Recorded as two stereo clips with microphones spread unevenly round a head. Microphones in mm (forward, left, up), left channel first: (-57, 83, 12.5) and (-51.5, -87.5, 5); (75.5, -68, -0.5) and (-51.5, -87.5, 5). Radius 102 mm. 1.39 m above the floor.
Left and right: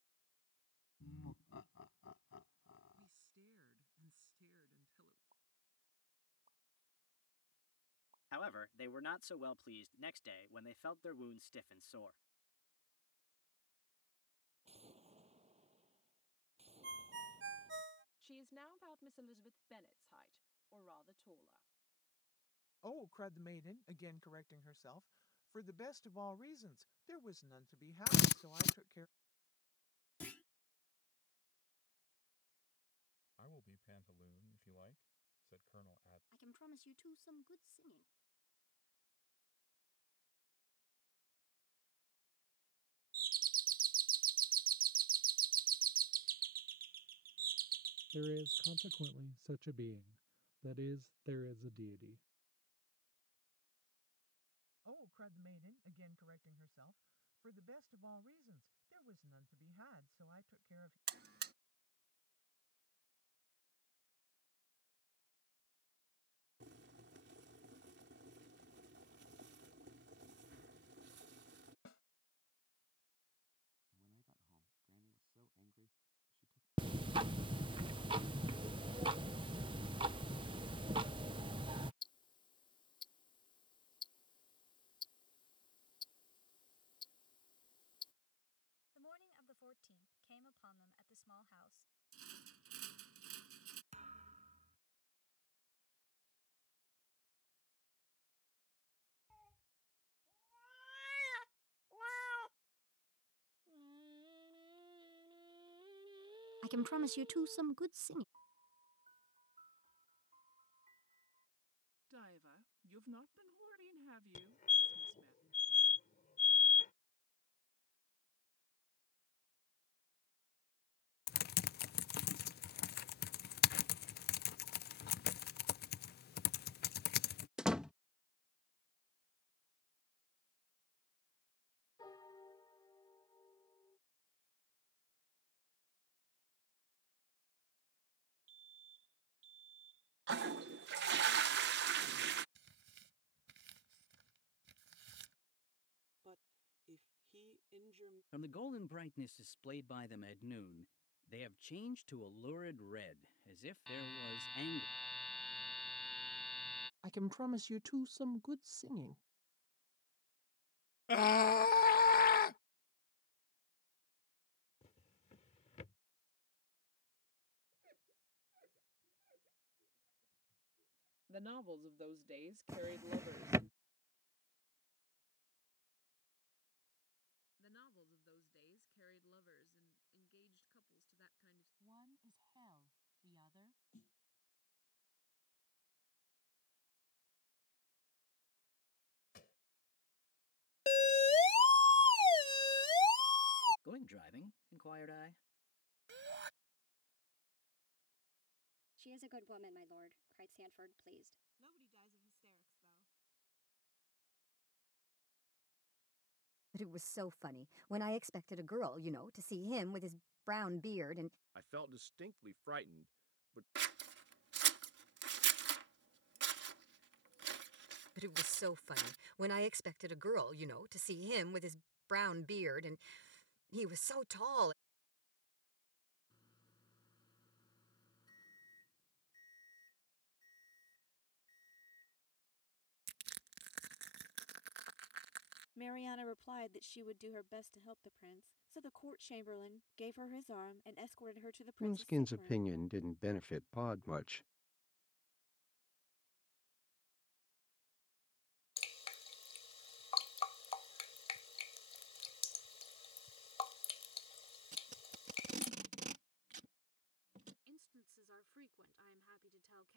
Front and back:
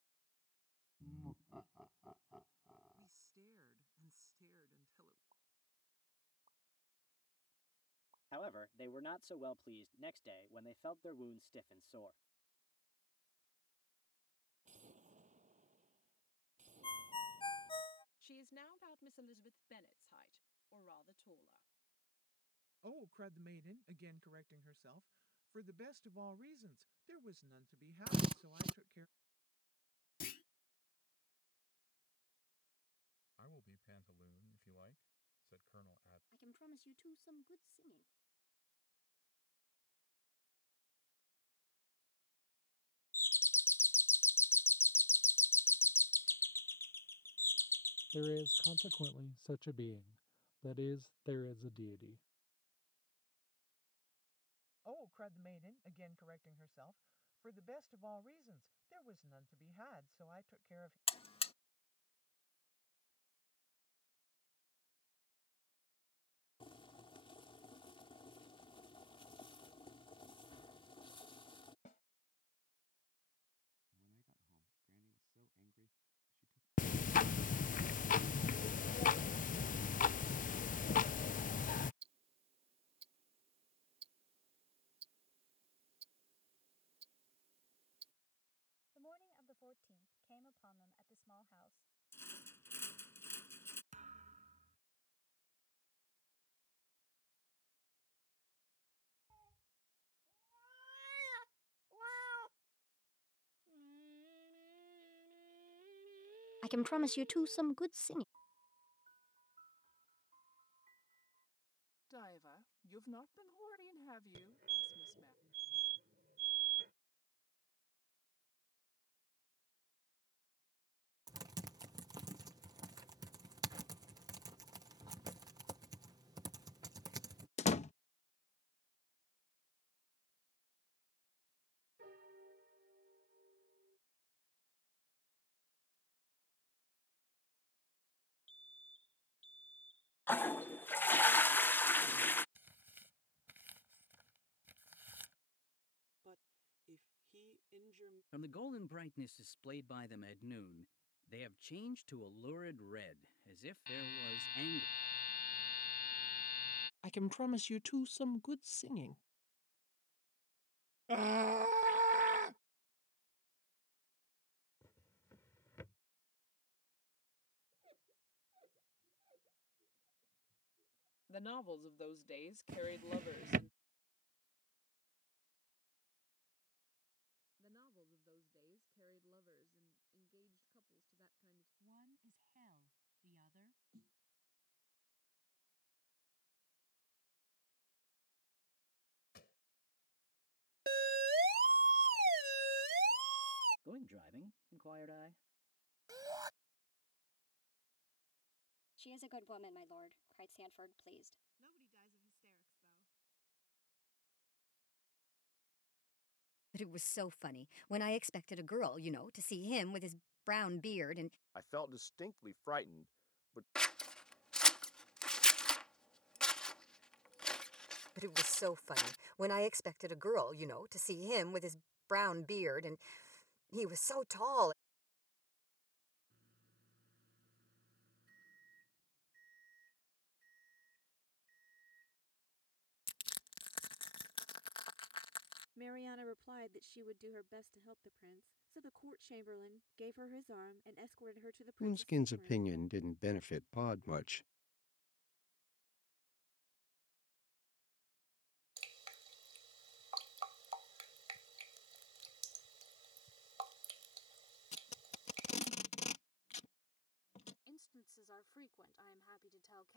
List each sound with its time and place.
1.0 s laughter: 100° left
2.9 s a woman speaking: 105° right
5.3 s a pop: 135° right
8.3 s a man speaking: 75° left
14.7 s an explosion: 145° right
16.8 s a ringtone: 45° right
18.2 s a woman speaking: 5° left
22.8 s a woman speaking: 165° left
28.1 s a drill: 120° left
30.2 s a clunk: 10° left
33.4 s a man speaking: 35° left
36.3 s a woman speaking: 55° left
43.1 s a doorbell: 60° right
48.1 s a man speaking: 45° right
54.9 s a woman speaking: 85° right
61.1 s a buzzer: 40° right
66.6 s boiling: 40° right
71.8 s a snare drum: 65° left
73.9 s a man speaking: 150° right
76.8 s ticking: 20° right
82.0 s ticking: 150° left
89.0 s a woman speaking: 90° left
92.1 s a rattle: 65° right
93.9 s a thud: 140° right
99.3 s a cat meowing: straight behind
103.7 s singing: 150° right
106.6 s a woman speaking: 75° right
108.3 s a piano: 140° right
112.1 s a woman speaking: 55° right
114.3 s a fire alarm: 135° left
121.3 s typing on a keyboard: 120° left
127.6 s a door slam: straight ahead
132.0 s a piano: 160° left
138.5 s a fire alarm: 75° right
140.3 s a toilet flushing: 65° right
142.6 s tearing paper: 100° right
146.2 s a woman speaking: 145° right
148.3 s a man speaking: 35° left
153.9 s a buzzer: 5° left
157.0 s a woman speaking: 20° right
161.1 s a scream: 130° left
164.8 s a drawer: 75° left
167.7 s a squeak: 125° right
171.3 s a woman speaking: 25° right
172.7 s a drawer: 165° right
177.6 s a woman speaking: 115° left
181.8 s a woman speaking: 155° right
183.9 s a snare drum: 140° left
189.3 s a pop: 40° left
190.9 s a siren: 140° left; by 193.8 s 160° left
193.8 s a man speaking: 125° left
196.1 s a shout: 110° right
199.0 s a woman speaking: 30° right
201.6 s a woman speaking: 145° right
206.7 s a woman speaking: 10° right
211.6 s a man speaking: 55° right
213.8 s scissors: 75° right
218.2 s a woman speaking: 105° right
226.3 s a microwave: 160° left
233.1 s crushing: 40° right
235.8 s a woman speaking: 145° left
241.8 s a man speaking: 5° left
248.8 s dripping: 140° left
254.7 s tape being pulled: 30° right
257.7 s a woman speaking: 55° right